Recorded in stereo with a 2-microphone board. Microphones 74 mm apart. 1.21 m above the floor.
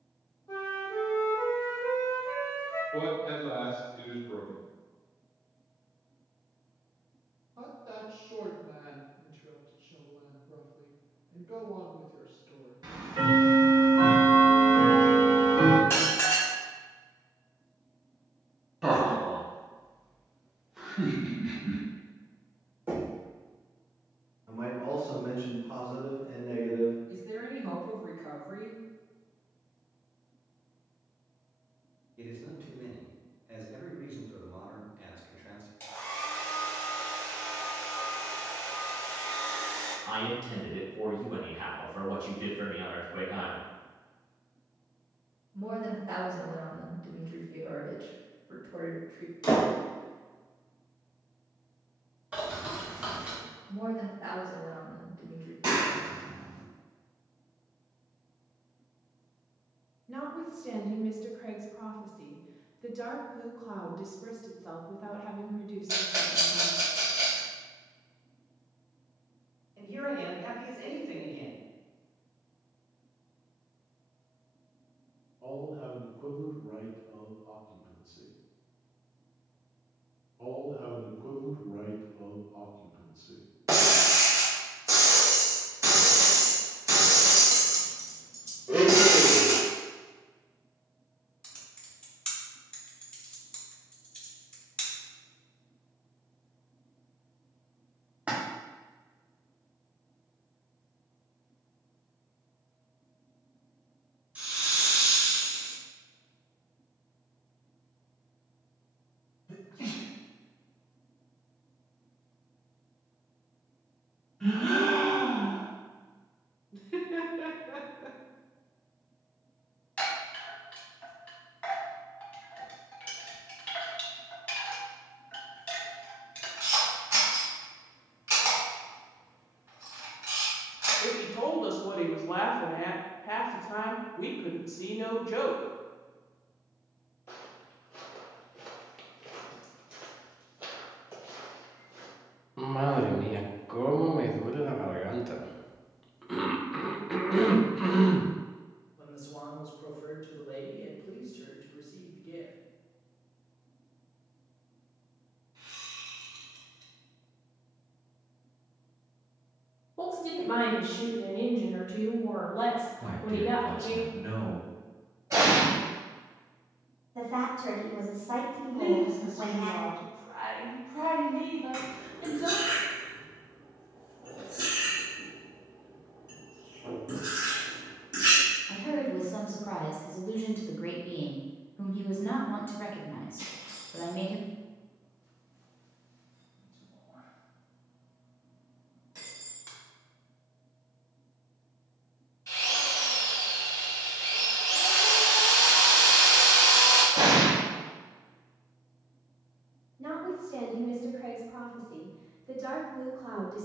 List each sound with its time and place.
0.5 s a flute: 65° left (ahead or behind), 1.1 m
2.9 s a man speaking: 65° left (ahead or behind), 1.3 m
7.6 s a woman speaking: 75° right (ahead or behind), 1.2 m
12.8 s ticking: 75° right (ahead or behind), 0.8 m
15.9 s dishes clattering: 35° left (ahead or behind), 0.8 m
18.8 s laughter: 10° right (ahead or behind), 0.6 m
22.9 s knocking: 25° right (ahead or behind), 0.9 m
24.5 s a man speaking: 65° right (ahead or behind), 1.6 m
27.1 s a woman speaking: 50° right (ahead or behind), 1.6 m
32.2 s a man speaking: 30° right (ahead or behind), 1.0 m
35.8 s a hair dryer: 30° left (ahead or behind), 0.9 m
40.0 s a man speaking: 70° right (ahead or behind), 1.6 m
45.5 s a woman speaking: 85° right, 1.6 m
49.4 s a door slam: 80° left, 1.0 m
52.3 s a bird: 20° right (ahead or behind), 1.0 m
53.7 s a woman speaking: 65° right (ahead or behind), 1.5 m
55.6 s a clap: 80° right, 1.3 m
60.1 s a woman speaking: 5° right (ahead or behind), 0.9 m
65.9 s a rattle: 50° right (ahead or behind), 0.9 m
69.8 s a man speaking: 75° right (ahead or behind), 1.9 m
75.4 s a man speaking: 40° right (ahead or behind), 0.9 m
80.4 s a man speaking: 55° right (ahead or behind), 1.3 m
83.7 s breaking glass: 45° right (ahead or behind), 0.6 m
88.7 s a blender: 30° right (ahead or behind), 1.1 m
91.4 s typing on a keyboard: 15° left (ahead or behind), 0.8 m
98.3 s a splash: 20° right (ahead or behind), 0.8 m
104.3 s a hiss: 20° right (ahead or behind), 1.3 m
109.5 s a sneeze: 80° left, 1.3 m
114.4 s a gasp: 10° left (ahead or behind), 0.9 m
116.7 s laughter: 10° left (ahead or behind), 0.7 m
120.0 s a chime: 20° left (ahead or behind), 1.1 m
126.6 s a camera shutter: 45° right (ahead or behind), 1.9 m
131.0 s a woman speaking: 45° left (ahead or behind), 0.6 m
137.3 s footsteps: 35° left (ahead or behind), 1.4 m; by 142.1 s 45° right (ahead or behind), 2 m
142.6 s a cough: centre (ahead or behind), 0.5 m
149.0 s a man speaking: 45° left (ahead or behind), 1.1 m
155.6 s a whoosh: 60° right (ahead or behind), 0.7 m
160.0 s a woman speaking: 40° left (ahead or behind), 1.3 m
163.0 s a man speaking: 50° right (ahead or behind), 1.2 m
165.3 s an explosion: 50° right (ahead or behind), 1.1 m
167.2 s a woman speaking: 80° right, 2.0 m
168.7 s a woman speaking: 90° right, 1.7 m
171.7 s cutlery clinking: 70° right (ahead or behind), 1.9 m
178.7 s a woman speaking: 30° left (ahead or behind), 0.8 m
183.4 s cutlery clinking: 60° right (ahead or behind), 1.3 m
189.7 s a finger snap: 30° left (ahead or behind), 0.9 m
192.5 s a drill: 45° left (ahead or behind), 0.8 m
197.2 s an explosion: 65° right (ahead or behind), 0.6 m
200.0 s a woman speaking: 65° right (ahead or behind), 1.9 m